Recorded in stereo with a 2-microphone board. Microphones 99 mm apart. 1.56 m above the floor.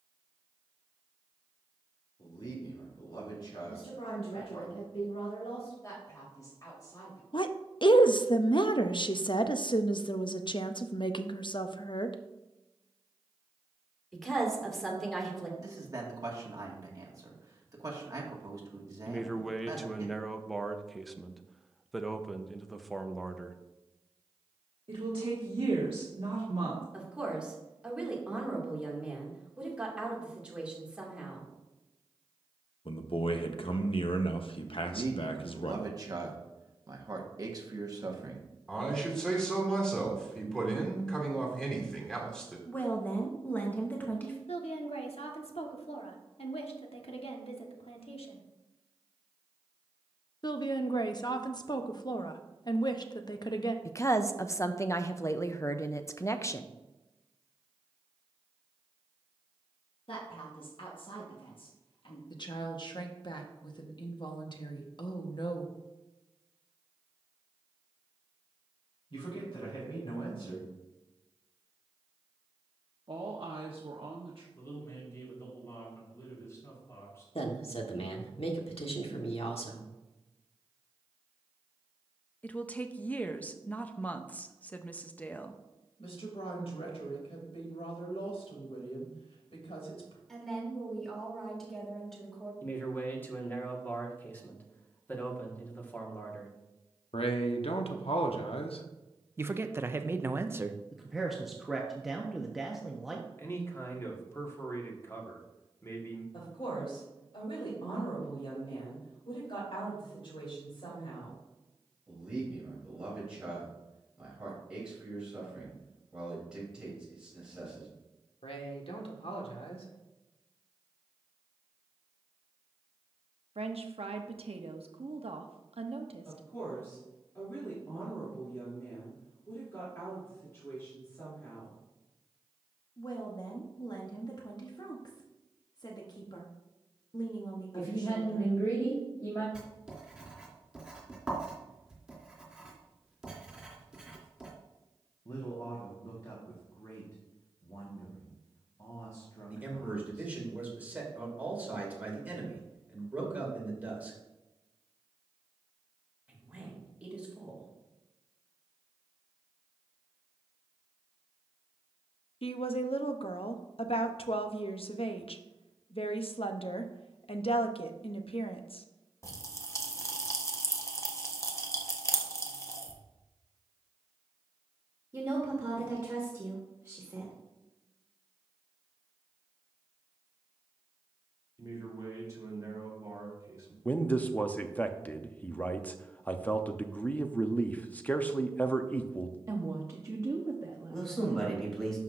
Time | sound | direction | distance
2.2 | a man speaking | 50° left (ahead or behind) | 2.5 m
3.7 | a woman speaking | 85° left | 1.8 m
5.8 | a woman speaking | 35° left (ahead or behind) | 3.5 m
7.3 | a woman speaking | 55° left (ahead or behind) | 0.5 m
14.1 | a woman speaking | centre (ahead or behind) | 2 m
15.6 | a man speaking | 35° right (ahead or behind) | 1.8 m
19.1 | a man speaking | centre (ahead or behind) | 0.7 m
24.9 | a woman speaking | 65° right (ahead or behind) | 1.5 m
26.9 | a woman speaking | 10° right (ahead or behind) | 2 m
32.9 | a man speaking | 65° left (ahead or behind) | 0.9 m
34.8 | a man speaking | 40° right (ahead or behind) | 1.3 m
38.7 | a man speaking | 5° left (ahead or behind) | 2.5 m
42.7 | a woman speaking | 20° left (ahead or behind) | 1.0 m
44.5 | a woman speaking | 85° left | 1.3 m
50.4 | a woman speaking | 45° left (ahead or behind) | 0.7 m
53.9 | a woman speaking | 30° left (ahead or behind) | 0.5 m
60.1 | a woman speaking | 65° left (ahead or behind) | 1.2 m
62.3 | a woman speaking | 50° left (ahead or behind) | 1.2 m
69.1 | a man speaking | 60° left (ahead or behind) | 4 m
73.1 | a woman speaking | 65° right (ahead or behind) | 1.0 m
74.5 | a man speaking | 30° left (ahead or behind) | 4.5 m
77.3 | a man speaking | 75° left (ahead or behind) | 1.4 m
82.4 | a woman speaking | 15° left (ahead or behind) | 0.6 m
86.0 | a woman speaking | 80° left | 3 m
90.3 | a woman speaking | 5° left (ahead or behind) | 3 m
92.6 | a man speaking | 20° left (ahead or behind) | 1.5 m
97.1 | a man speaking | 75° left (ahead or behind) | 0.9 m
99.4 | a man speaking | 25° right (ahead or behind) | 0.6 m
100.9 | a man speaking | 5° right (ahead or behind) | 0.8 m
103.4 | a man speaking | 25° left (ahead or behind) | 1.5 m
106.3 | a woman speaking | 60° left (ahead or behind) | 3.5 m
112.1 | a man speaking | 10° right (ahead or behind) | 3.5 m
118.4 | a man speaking | 75° left (ahead or behind) | 1.6 m
123.5 | a woman speaking | 85° right | 0.8 m
126.2 | a woman speaking | 25° left (ahead or behind) | 3 m
133.0 | a woman speaking | 45° left (ahead or behind) | 0.9 m
137.7 | a woman speaking | 35° left (ahead or behind) | 2.0 m
139.5 | writing | 10° right (ahead or behind) | 2.5 m
145.2 | a man speaking | 35° left (ahead or behind) | 1.4 m
149.5 | a man speaking | 15° right (ahead or behind) | 2.5 m
156.3 | a woman speaking | 15° right (ahead or behind) | 2.5 m
162.4 | a woman speaking | 70° left (ahead or behind) | 0.7 m
169.2 | a pop | 30° left (ahead or behind) | 1.0 m
175.1 | a woman speaking | 25° right (ahead or behind) | 1.5 m
181.6 | a man speaking | 30° right (ahead or behind) | 3 m
183.8 | a man speaking | 15° left (ahead or behind) | 0.7 m
189.5 | a woman speaking | 30° right (ahead or behind) | 0.8 m
190.9 | a man speaking | 5° left (ahead or behind) | 3.5 m